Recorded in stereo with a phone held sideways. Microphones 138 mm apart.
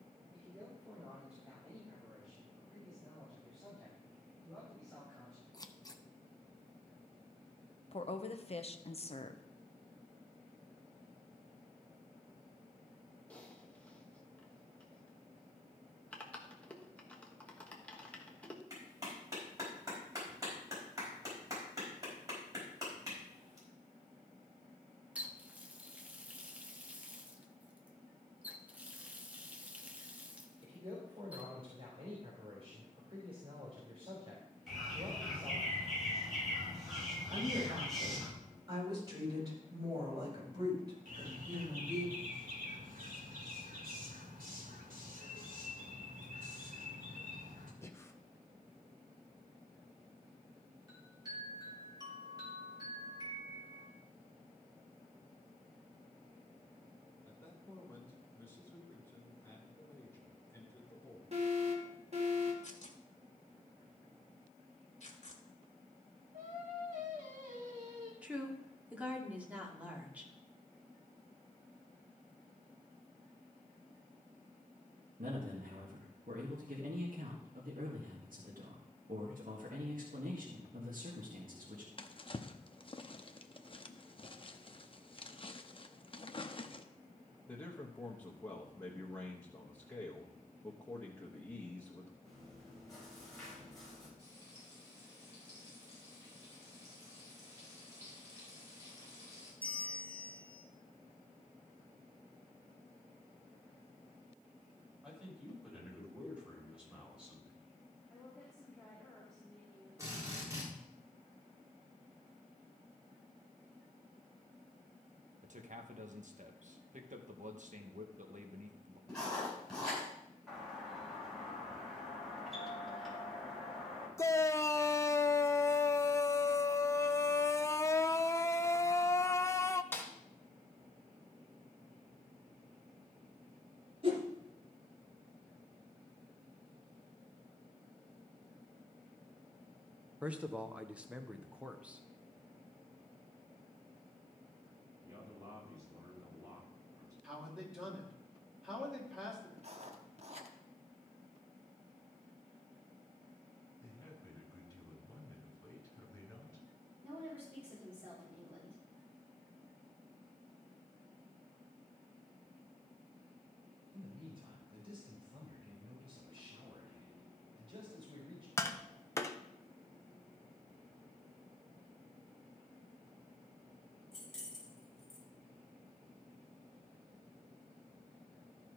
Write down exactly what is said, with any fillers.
If you don't for an audience without any preparation or previous knowledge of your subject, you ought to be self-conscious. Pour over the fish and serve. If you go for an audience without any preparation or previous knowledge of your subject, you ought to be self-conscious. I'm your counselor. I was treated more like a brute than a human being. At that moment, Missus Whittington and the Major entered the hall. True, the garden is not large. None of them, however, were able to give any account of the early habits of the dog, or to offer any explanation of the circumstances which... The different forms of wealth may be ranged on a scale according to the ease with I think you put in a good word for him, Miss Mallison. I will get some dried herbs and make you. I took half a dozen steps, picked up the blood-stained whip that lay beneath the First of all, I dismembered the corpse. The other lobbies learned a lot. How had they done it? How had they passed it? They have made a good deal of London of late, have they not? No one ever speaks of himself in England. In the meantime, the distant thunder gave notice of a shower at hand, and just as we reached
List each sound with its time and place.
0.3 s a man speaking: 10° right (ahead or behind), 4.5 m; by 5.4 s 5° left (ahead or behind), 6.5 m
5.5 s scissors: 30° left (ahead or behind), 0.7 m
7.9 s a woman speaking: 45° left (ahead or behind), 0.8 m
13.3 s typing on a keyboard: 10° left (ahead or behind), 1.3 m
18.7 s a clap: 25° right (ahead or behind), 4.5 m
25.1 s a running tap: 10° right (ahead or behind), 0.9 m
30.6 s a man speaking: 40° right (ahead or behind), 3.5 m
34.7 s a bird: centre (ahead or behind), 5.5 m
37.3 s a woman speaking: 25° right (ahead or behind), 5 m
41.0 s a bird: 80° right, 2 m
47.8 s breathing: 20° left (ahead or behind), 0.7 m
50.9 s a chime: 25° right (ahead or behind), 3.5 m
57.2 s a man speaking: 20° left (ahead or behind), 3.5 m
61.3 s an alarm: 50° right (ahead or behind), 2 m
62.6 s tearing paper: 55° left (ahead or behind), 1.7 m
66.3 s singing: 65° right (ahead or behind), 2.5 m
68.2 s a woman speaking: 10° right (ahead or behind), 2 m
75.2 s a man speaking: 80° right, 1.7 m
82.0 s a drawer: 40° left (ahead or behind), 0.7 m
87.5 s a man speaking: 20° left (ahead or behind), 1.1 m
92.2 s chewing: 5° left (ahead or behind), 6.5 m
94.2 s frying: 20° right (ahead or behind), 6 m
99.6 s a bell: 35° left (ahead or behind), 0.8 m
105.0 s a man speaking: 5° right (ahead or behind), 5 m
108.1 s a woman speaking: 5° left (ahead or behind), 3 m
110.0 s a drill: 20° right (ahead or behind), 3.5 m
115.4 s a man speaking: 60° right (ahead or behind), 1.2 m
119.1 s writing: 5° left (ahead or behind), 5.5 m
120.5 s a doorbell: centre (ahead or behind), 3 m
124.2 s a shout: 20° left (ahead or behind), 0.5 m
129.9 s a snare drum: 15° left (ahead or behind), 1.6 m
134.0 s a whoosh: 40° right (ahead or behind), 3 m
140.2 s a man speaking: 10° right (ahead or behind), 0.8 m
145.0 s a man speaking: 20° right (ahead or behind), 6.5 m
147.2 s a man speaking: 5° right (ahead or behind), 3 m
149.6 s writing: 50° right (ahead or behind), 1.0 m
153.8 s a man speaking: 20° left (ahead or behind), 4 m
157.0 s a woman speaking: 10° right (ahead or behind), 4 m
163.9 s a man speaking: 35° right (ahead or behind), 4 m
168.6 s tapping: 20° left (ahead or behind), 0.7 m
174.1 s keys jangling: 5° left (ahead or behind), 3 m